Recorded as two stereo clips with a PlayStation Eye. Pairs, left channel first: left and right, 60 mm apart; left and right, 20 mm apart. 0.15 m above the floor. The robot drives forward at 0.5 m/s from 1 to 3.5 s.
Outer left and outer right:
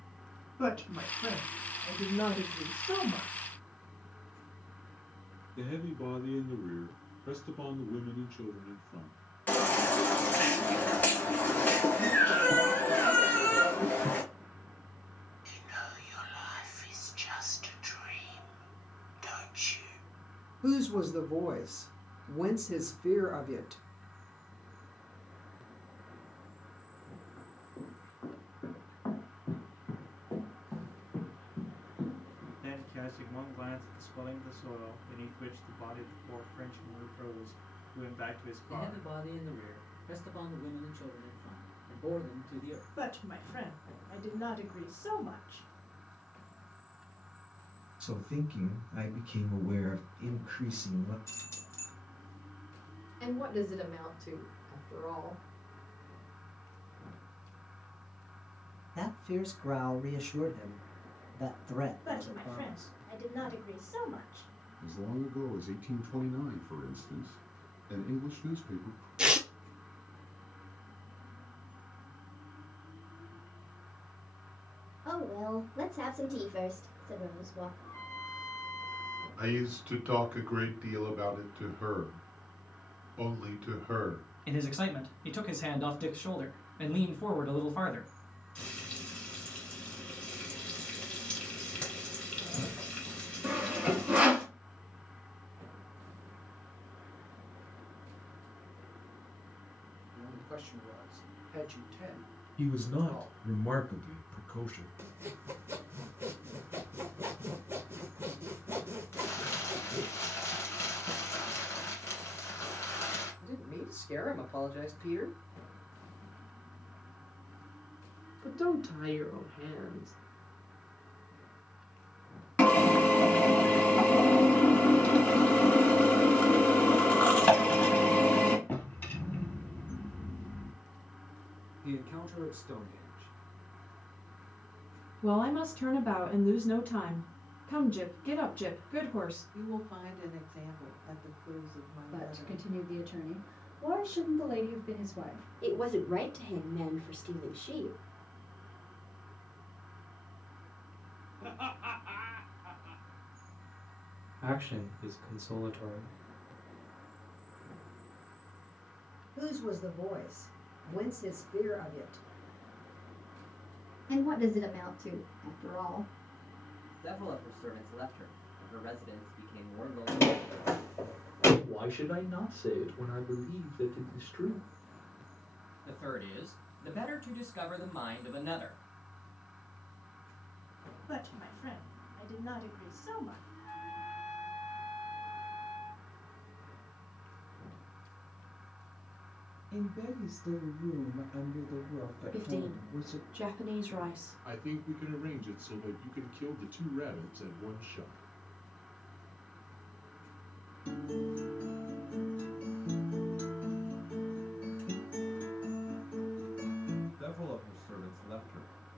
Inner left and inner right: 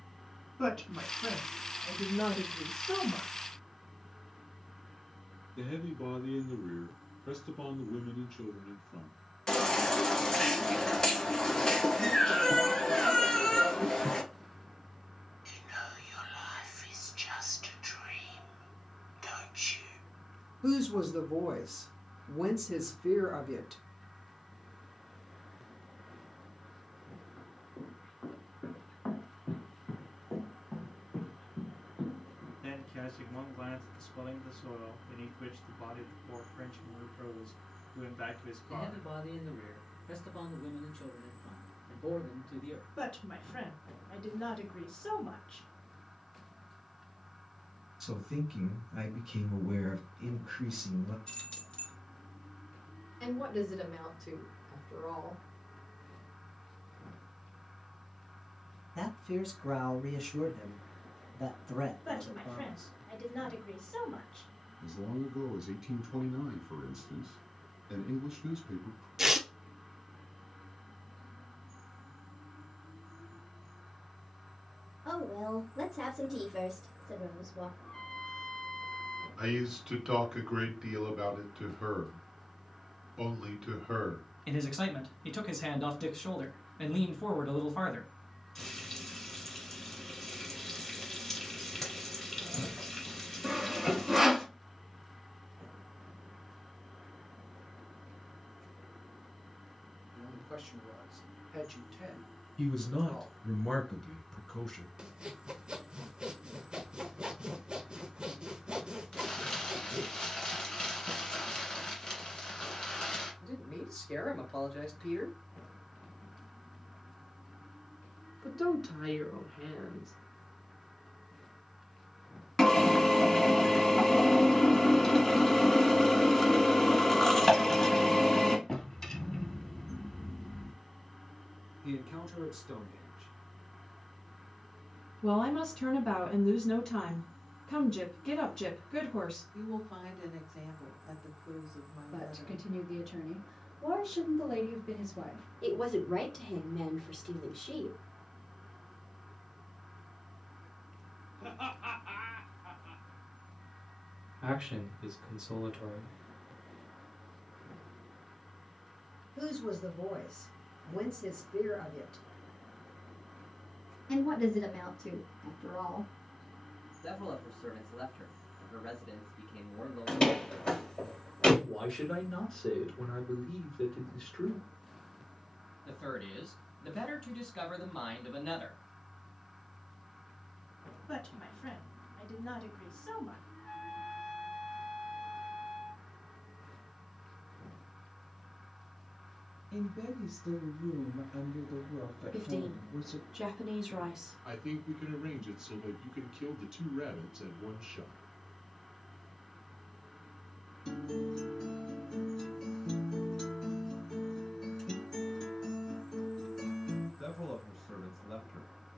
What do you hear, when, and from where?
0.6 s a woman speaking: 15° left (ahead or behind), 1.9 m; by 3.5 s 20° left (ahead or behind), 1.4 m
5.6 s a man speaking: 10° left (ahead or behind), 1.9 m
9.5 s a baby crying: 30° left (ahead or behind), 1.0 m
15.4 s whispering: 5° right (ahead or behind), 1.6 m
20.6 s a woman speaking: 5° right (ahead or behind), 1.3 m
27.4 s footsteps: 45° left (ahead or behind), 1.3 m; by 32.5 s 15° left (ahead or behind), 1.7 m
32.6 s a man speaking: 40° left (ahead or behind), 2 m
38.7 s a man speaking: 35° left (ahead or behind), 1.3 m
43.0 s a woman speaking: 40° left (ahead or behind), 1.9 m
48.0 s a man speaking: 15° right (ahead or behind), 1.6 m
51.3 s keys jangling: 50° left (ahead or behind), 1.3 m
53.2 s a woman speaking: 10° left (ahead or behind), 2.5 m
59.0 s a man speaking: 10° left (ahead or behind), 1.2 m
62.0 s a woman speaking: 45° left (ahead or behind), 2.5 m
64.8 s a man speaking: 25° right (ahead or behind), 1.8 m
69.2 s tearing paper: 15° right (ahead or behind), 0.6 m
75.0 s a woman speaking: 5° right (ahead or behind), 1.5 m
77.8 s a trumpet: 50° left (ahead or behind), 0.9 m
79.4 s a man speaking: 20° right (ahead or behind), 1.2 m
84.5 s a man speaking: 20° left (ahead or behind), 1.3 m
88.5 s frying: 20° left (ahead or behind), 1.9 m
93.4 s sawing: 20° right (ahead or behind), 0.9 m
100.1 s a man speaking: 10° right (ahead or behind), 1.8 m
102.6 s a man speaking: 20° left (ahead or behind), 1.7 m
105.0 s sawing: 45° right (ahead or behind), 0.7 m
109.1 s crumpling: 45° left (ahead or behind), 2.5 m
113.4 s a man speaking: 40° left (ahead or behind), 2.5 m
118.4 s a woman speaking: 5° right (ahead or behind), 1.9 m
122.6 s a drill: 25° left (ahead or behind), 1.1 m
128.7 s a drawer: 35° left (ahead or behind), 1.5 m
131.8 s a man speaking: 25° right (ahead or behind), 1.7 m
135.2 s a woman speaking: 25° left (ahead or behind), 1.5 m
139.5 s a woman speaking: 20° right (ahead or behind), 1.6 m
142.1 s a woman speaking: 5° left (ahead or behind), 2 m
145.6 s a woman speaking: 15° left (ahead or behind), 2 m
151.4 s laughter: 25° right (ahead or behind), 1.5 m
154.4 s a man speaking: 25° right (ahead or behind), 1.5 m
159.4 s a woman speaking: 30° left (ahead or behind), 1.9 m
164.1 s a woman speaking: 25° left (ahead or behind), 2.5 m
167.0 s a man speaking: 35° left (ahead or behind), 1.3 m
170.1 s a door slam: 45° left (ahead or behind), 2.5 m
171.7 s a man speaking: 30° left (ahead or behind), 2 m
175.8 s a man speaking: 40° left (ahead or behind), 2 m
181.1 s a woman speaking: 50° left (ahead or behind), 1.6 m
183.6 s a trumpet: 50° left (ahead or behind), 1.4 m
189.7 s a woman speaking: 5° left (ahead or behind), 2.5 m
192.3 s a woman speaking: 20° right (ahead or behind), 1.8 m
194.4 s a man speaking: 30° right (ahead or behind), 1.4 m
200.8 s a guitar: 25° left (ahead or behind), 2 m
207.2 s a man speaking: centre (ahead or behind), 1.3 m